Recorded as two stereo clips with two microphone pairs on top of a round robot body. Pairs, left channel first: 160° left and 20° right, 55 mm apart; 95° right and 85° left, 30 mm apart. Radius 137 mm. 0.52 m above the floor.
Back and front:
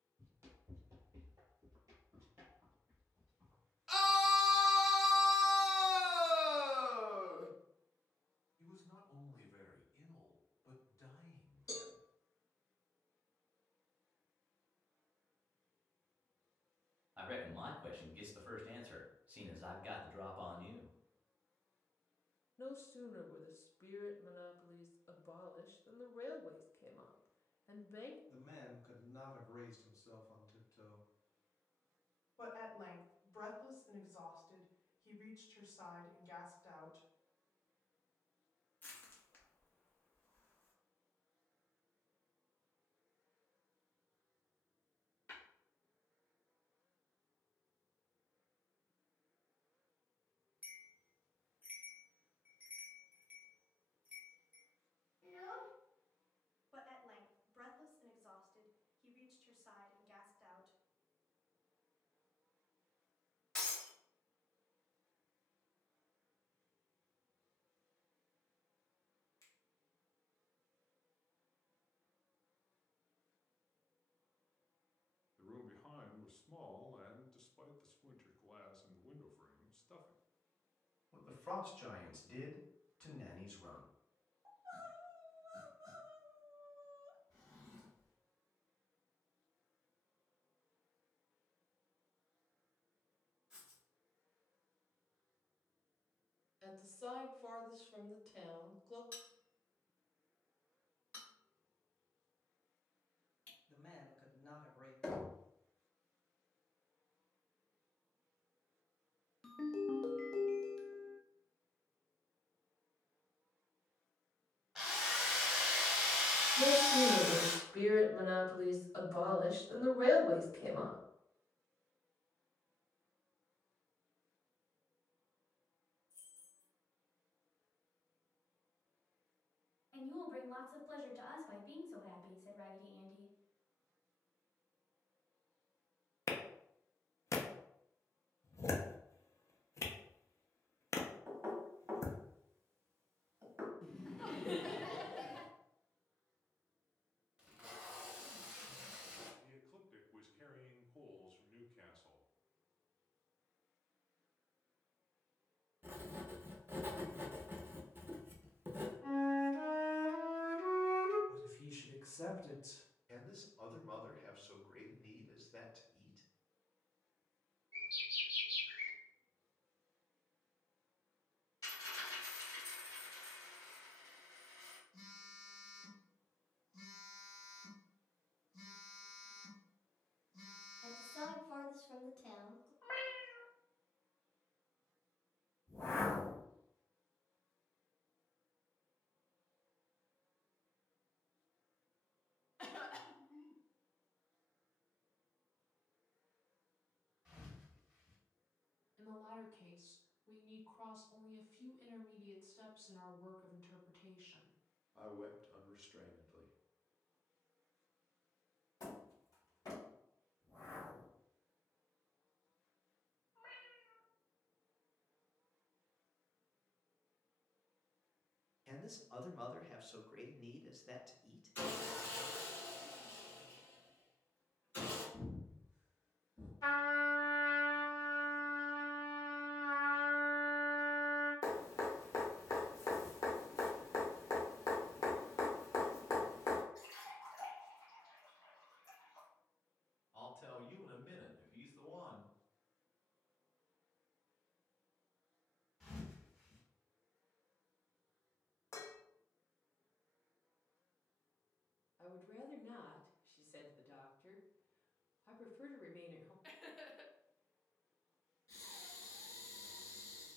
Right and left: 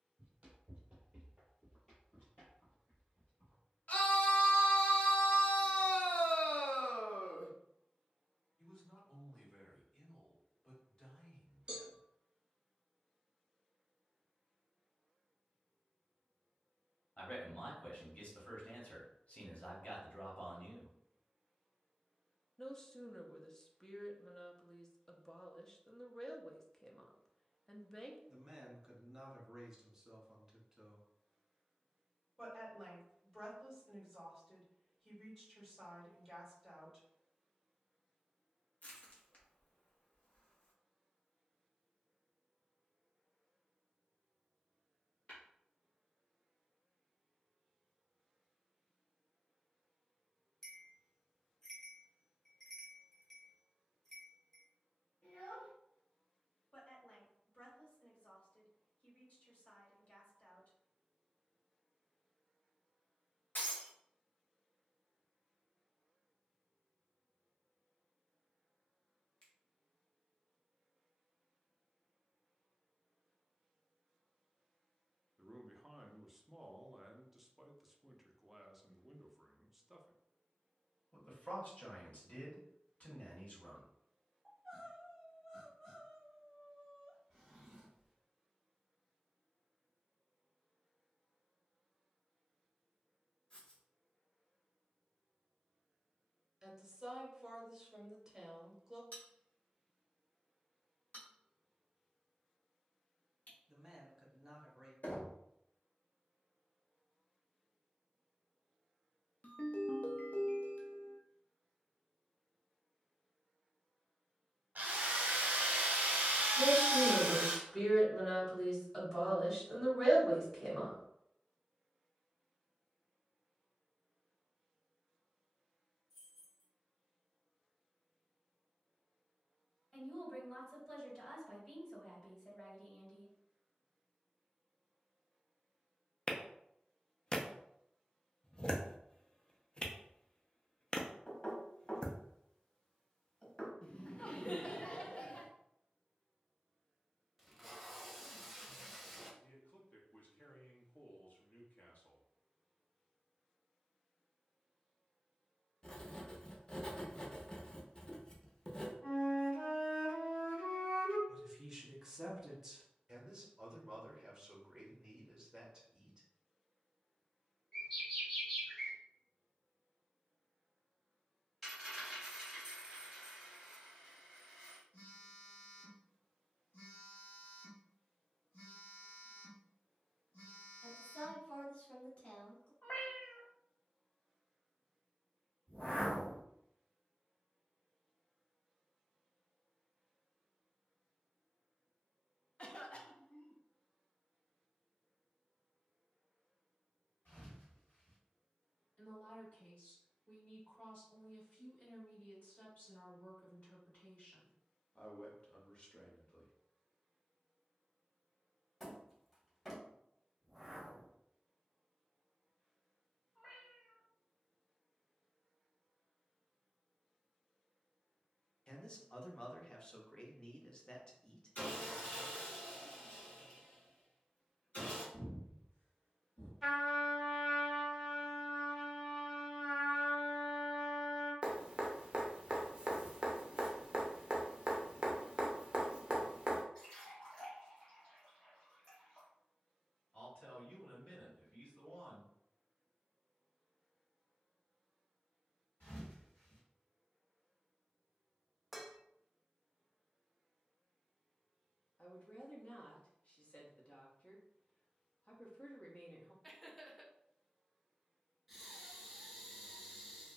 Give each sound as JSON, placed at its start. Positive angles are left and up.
{"t": 0.2, "sound": "running footsteps", "azimuth_deg": 40, "distance_m": 0.9}
{"t": 3.9, "sound": "a scream", "azimuth_deg": -75, "distance_m": 0.8}
{"t": 8.6, "sound": "a man speaking", "azimuth_deg": -170, "distance_m": 1.5}
{"t": 11.7, "sound": "a cowbell", "azimuth_deg": 150, "distance_m": 1.0}
{"t": 17.2, "sound": "a man speaking", "azimuth_deg": -60, "distance_m": 1.3}
{"t": 22.6, "sound": "a woman speaking", "azimuth_deg": 180, "distance_m": 0.7}
{"t": 28.3, "sound": "a man speaking", "azimuth_deg": 140, "distance_m": 1.3}
{"t": 32.4, "sound": "a woman speaking", "azimuth_deg": 175, "distance_m": 1.6}
{"t": 38.8, "sound": "crushing", "azimuth_deg": -130, "distance_m": 0.9}
{"t": 45.3, "sound": "tapping", "azimuth_deg": -150, "distance_m": 0.8}
{"t": 50.6, "sound": "a bell", "azimuth_deg": -15, "distance_m": 1.0}
{"t": 55.2, "sound": "a child speaking", "azimuth_deg": -145, "distance_m": 1.0}
{"t": 56.7, "sound": "a woman speaking", "azimuth_deg": -75, "distance_m": 1.3}
{"t": 63.5, "sound": "breaking glass", "azimuth_deg": -115, "distance_m": 1.2}
{"t": 69.4, "sound": "a finger snap", "azimuth_deg": -160, "distance_m": 0.9}
{"t": 75.4, "sound": "a man speaking", "azimuth_deg": 40, "distance_m": 0.6}
{"t": 81.1, "sound": "a man speaking", "azimuth_deg": -105, "distance_m": 1.5}
{"t": 84.5, "sound": "crying", "azimuth_deg": -25, "distance_m": 0.7}
{"t": 87.3, "sound": "a drawer", "azimuth_deg": 175, "distance_m": 1.3}
{"t": 93.5, "sound": "writing", "azimuth_deg": -45, "distance_m": 1.1}
{"t": 96.6, "sound": "a woman speaking", "azimuth_deg": 45, "distance_m": 1.1}
{"t": 99.1, "sound": "a bell", "azimuth_deg": -125, "distance_m": 1.3}
{"t": 103.7, "sound": "a man speaking", "azimuth_deg": 70, "distance_m": 1.3}
{"t": 105.0, "sound": "knocking", "azimuth_deg": -100, "distance_m": 0.9}
{"t": 109.4, "sound": "a ringtone", "azimuth_deg": -95, "distance_m": 0.6}
{"t": 114.8, "sound": "a drill", "azimuth_deg": 60, "distance_m": 0.8}
{"t": 116.6, "sound": "a woman speaking", "azimuth_deg": 180, "distance_m": 1.6}
{"t": 126.1, "sound": "keys jangling", "azimuth_deg": 170, "distance_m": 1.4}
{"t": 129.9, "sound": "a woman speaking", "azimuth_deg": 180, "distance_m": 1.7}
{"t": 136.3, "sound": "a clap", "azimuth_deg": -160, "distance_m": 0.6}
{"t": 141.3, "sound": "knocking", "azimuth_deg": -35, "distance_m": 0.9}
{"t": 143.8, "sound": "laughter", "azimuth_deg": -70, "distance_m": 0.6}
{"t": 147.4, "sound": "tape being pulled", "azimuth_deg": 10, "distance_m": 0.9}
{"t": 149.4, "sound": "a man speaking", "azimuth_deg": -100, "distance_m": 0.9}
{"t": 155.8, "sound": "writing", "azimuth_deg": -30, "distance_m": 0.7}
{"t": 159.0, "sound": "a flute", "azimuth_deg": -55, "distance_m": 1.5}
{"t": 161.3, "sound": "a woman speaking", "azimuth_deg": 140, "distance_m": 1.2}
{"t": 163.1, "sound": "a man speaking", "azimuth_deg": 60, "distance_m": 1.1}
{"t": 167.7, "sound": "a bird", "azimuth_deg": -175, "distance_m": 1.3}
{"t": 171.6, "sound": "a dropped coin", "azimuth_deg": 180, "distance_m": 0.6}
{"t": 174.9, "sound": "a phone buzzing", "azimuth_deg": -120, "distance_m": 0.7}
{"t": 180.8, "sound": "a woman speaking", "azimuth_deg": -85, "distance_m": 1.3}
{"t": 182.8, "sound": "a cat meowing", "azimuth_deg": -135, "distance_m": 0.7}
{"t": 185.7, "sound": "a whoosh", "azimuth_deg": -145, "distance_m": 1.7}
{"t": 192.6, "sound": "a cough", "azimuth_deg": -95, "distance_m": 0.6}
{"t": 197.2, "sound": "a thud", "azimuth_deg": -95, "distance_m": 1.0}
{"t": 199.0, "sound": "a woman speaking", "azimuth_deg": -150, "distance_m": 1.8}
{"t": 204.9, "sound": "a man speaking", "azimuth_deg": -50, "distance_m": 1.1}
{"t": 208.8, "sound": "hammering", "azimuth_deg": 175, "distance_m": 1.5}
{"t": 210.4, "sound": "a whoosh", "azimuth_deg": 170, "distance_m": 1.5}
{"t": 213.3, "sound": "a cat meowing", "azimuth_deg": -165, "distance_m": 1.2}
{"t": 218.7, "sound": "a man speaking", "azimuth_deg": -40, "distance_m": 0.8}
{"t": 221.6, "sound": "sawing", "azimuth_deg": -135, "distance_m": 1.9}
{"t": 225.1, "sound": "breathing", "azimuth_deg": -90, "distance_m": 0.6}
{"t": 226.6, "sound": "a trumpet", "azimuth_deg": 170, "distance_m": 1.0}
{"t": 231.4, "sound": "dripping", "azimuth_deg": 140, "distance_m": 0.6}
{"t": 236.8, "sound": "a splash", "azimuth_deg": -170, "distance_m": 0.8}
{"t": 240.1, "sound": "a man speaking", "azimuth_deg": -140, "distance_m": 2.0}
{"t": 245.8, "sound": "a thud", "azimuth_deg": -115, "distance_m": 1.0}
{"t": 248.7, "sound": "dishes clattering", "azimuth_deg": 140, "distance_m": 0.5}
{"t": 252.0, "sound": "a woman speaking", "azimuth_deg": -130, "distance_m": 1.1}
{"t": 256.4, "sound": "laughter", "azimuth_deg": 10, "distance_m": 0.9}
{"t": 258.5, "sound": "breathing", "azimuth_deg": 165, "distance_m": 1.9}